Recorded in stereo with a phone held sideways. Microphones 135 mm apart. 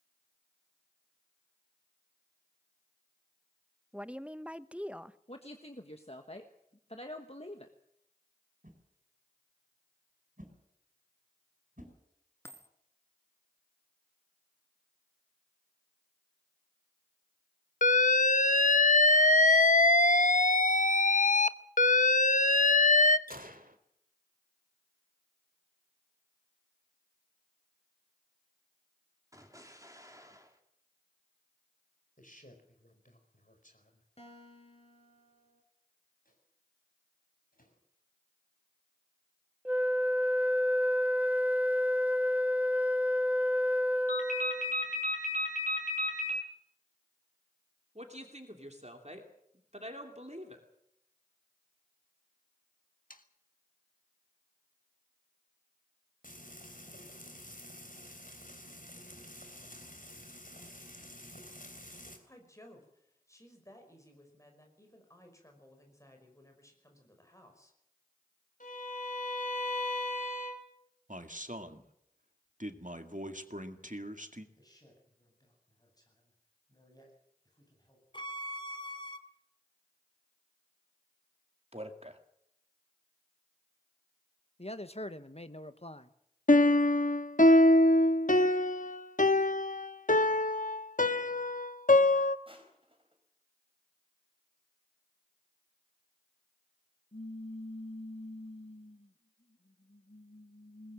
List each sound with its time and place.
3.9 s a woman speaking: 10° right (ahead or behind), 0.7 m
5.3 s a woman speaking: 45° left (ahead or behind), 1.4 m
8.6 s a whoosh: 70° right (ahead or behind), 5.5 m
12.4 s a dropped coin: 15° left (ahead or behind), 2.0 m
17.8 s an alarm: 65° left (ahead or behind), 0.7 m
23.3 s a gunshot: 80° right, 1.9 m
29.3 s an explosion: 25° right (ahead or behind), 2.5 m
32.2 s a man speaking: 65° left (ahead or behind), 5 m
34.2 s a guitar: 45° left (ahead or behind), 5 m
36.2 s a microwave: 80° left, 7 m
39.6 s a flute: 10° right (ahead or behind), 1.1 m
44.1 s a ringtone: 65° left (ahead or behind), 5 m
48.0 s a woman speaking: 50° right (ahead or behind), 2.5 m
53.1 s sawing: 70° left (ahead or behind), 1.5 m
56.2 s frying: 70° left (ahead or behind), 3.5 m
62.3 s a woman speaking: 20° left (ahead or behind), 5.5 m
68.6 s a violin: 65° left (ahead or behind), 7 m
71.1 s a man speaking: 65° right (ahead or behind), 2.0 m
74.6 s a man speaking: 25° left (ahead or behind), 8.5 m
78.1 s a violin: 35° left (ahead or behind), 1.4 m
81.7 s a man speaking: 45° right (ahead or behind), 2 m
84.6 s a man speaking: 45° left (ahead or behind), 1.1 m
86.5 s a piano: 65° left (ahead or behind), 0.7 m
92.5 s crushing: 40° right (ahead or behind), 4 m
97.1 s a pop: 45° left (ahead or behind), 0.7 m